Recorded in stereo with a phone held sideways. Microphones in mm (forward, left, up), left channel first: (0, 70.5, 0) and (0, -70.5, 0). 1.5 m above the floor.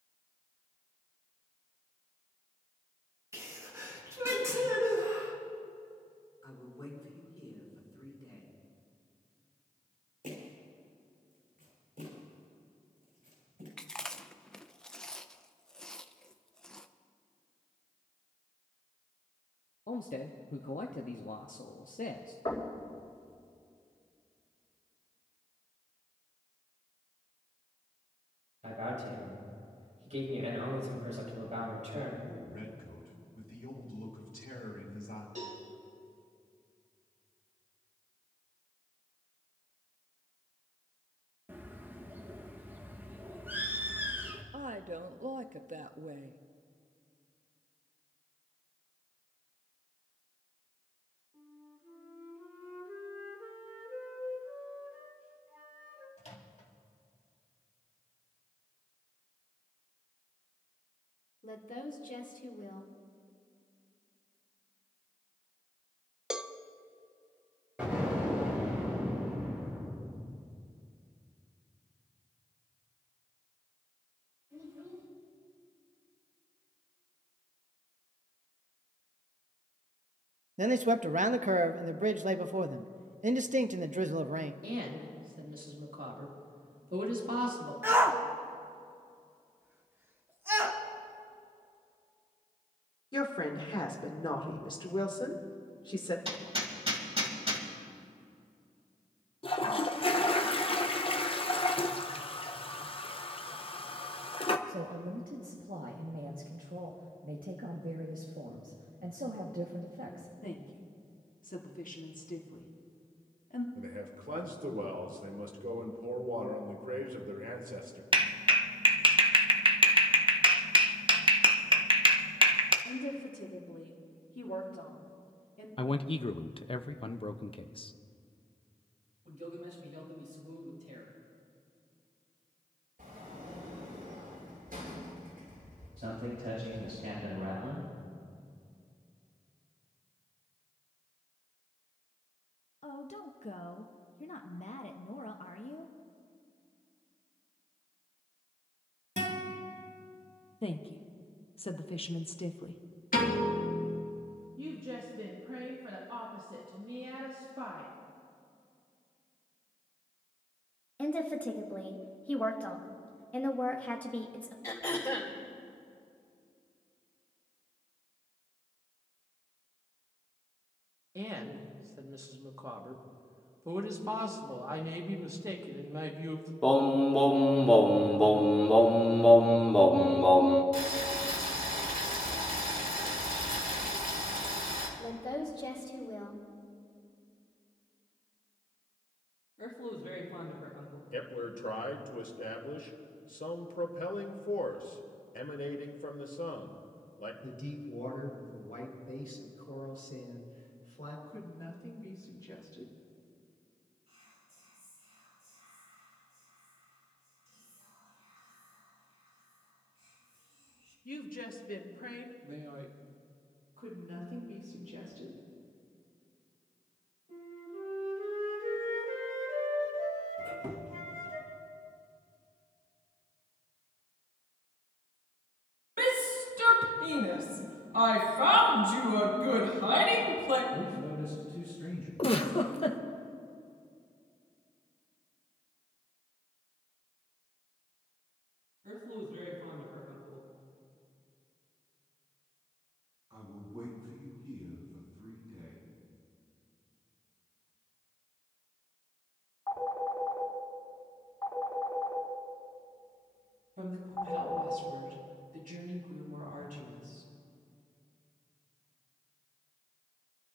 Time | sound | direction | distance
3.3 | a sneeze | 20° right (ahead or behind) | 6 m
6.4 | a man speaking | 25° left (ahead or behind) | 6.5 m
10.2 | footsteps | 70° right (ahead or behind) | 5.5 m
13.8 | chewing | 5° left (ahead or behind) | 0.5 m
19.9 | a man speaking | 70° left (ahead or behind) | 0.6 m
22.4 | knocking | 30° left (ahead or behind) | 5 m
28.6 | a man speaking | 55° right (ahead or behind) | 5.5 m
32.2 | a man speaking | 80° left | 2.5 m
35.4 | a cowbell | 65° right (ahead or behind) | 6 m
41.5 | a bird | 15° right (ahead or behind) | 1.0 m
44.5 | a woman speaking | 60° right (ahead or behind) | 0.6 m
51.3 | a flute | 10° right (ahead or behind) | 2 m
56.2 | a microwave | 50° left (ahead or behind) | 1.7 m
61.4 | a woman speaking | 65° left (ahead or behind) | 1.4 m
66.3 | a cowbell | 5° right (ahead or behind) | 0.6 m
67.8 | an explosion | 10° right (ahead or behind) | 6.5 m
74.5 | a child speaking | 20° right (ahead or behind) | 5.5 m
80.6 | a man speaking | 60° right (ahead or behind) | 0.5 m
84.6 | a woman speaking | 80° right | 2 m
87.8 | a shout | 15° right (ahead or behind) | 1.3 m
93.1 | a woman speaking | 35° left (ahead or behind) | 1.4 m
96.2 | hammering | 40° right (ahead or behind) | 1.8 m
99.4 | a toilet flushing | 40° left (ahead or behind) | 0.6 m
104.7 | a woman speaking | 80° right | 1.2 m
110.4 | a woman speaking | 70° left (ahead or behind) | 1.2 m
113.8 | a man speaking | 75° right (ahead or behind) | 1.6 m
118.1 | a clap | 35° right (ahead or behind) | 0.7 m
122.8 | a woman speaking | 75° left (ahead or behind) | 1.4 m
125.8 | a man speaking | 40° left (ahead or behind) | 0.5 m
129.2 | a man speaking | 60° right (ahead or behind) | 3 m
133.0 | a sliding door | 80° right | 6.5 m
136.0 | a man speaking | 90° right | 4 m
142.8 | a woman speaking | 55° left (ahead or behind) | 0.7 m
149.2 | a guitar | 60° right (ahead or behind) | 3 m
150.6 | a woman speaking | 40° left (ahead or behind) | 0.8 m
153.1 | a piano | 75° left (ahead or behind) | 1.9 m
154.6 | a woman speaking | 35° right (ahead or behind) | 1.7 m
161.0 | a woman speaking | 10° left (ahead or behind) | 1.5 m
164.6 | throat clearing | 20° left (ahead or behind) | 2.5 m
171.2 | a woman speaking | 20° right (ahead or behind) | 1.4 m
176.6 | singing | 5° left (ahead or behind) | 1.2 m
180.7 | boiling | 85° right | 2.5 m
185.0 | a woman speaking | 30° left (ahead or behind) | 2.5 m
189.6 | a man speaking | 70° left (ahead or behind) | 2 m
191.1 | a man speaking | 70° left (ahead or behind) | 1.6 m
197.4 | a man speaking | 65° left (ahead or behind) | 3 m
201.3 | a woman speaking | 25° left (ahead or behind) | 4 m
204.1 | whispering | 45° right (ahead or behind) | 3 m
211.1 | a woman speaking | 80° left | 1.3 m
212.4 | a man speaking | 60° right (ahead or behind) | 1.2 m
213.8 | a woman speaking | 65° right (ahead or behind) | 6 m
217.3 | a flute | 90° right | 4.5 m
220.4 | a squeak | 35° right (ahead or behind) | 1.6 m
226.0 | a shout | 75° right (ahead or behind) | 1.9 m
230.7 | a man speaking | 15° left (ahead or behind) | 4 m
232.2 | a giggle | 40° left (ahead or behind) | 0.9 m
238.8 | a man speaking | 80° right | 6.5 m
243.3 | a man speaking | 30° right (ahead or behind) | 5 m
249.7 | a phone ringing | 25° left (ahead or behind) | 3.5 m
253.8 | a woman speaking | 75° right (ahead or behind) | 5 m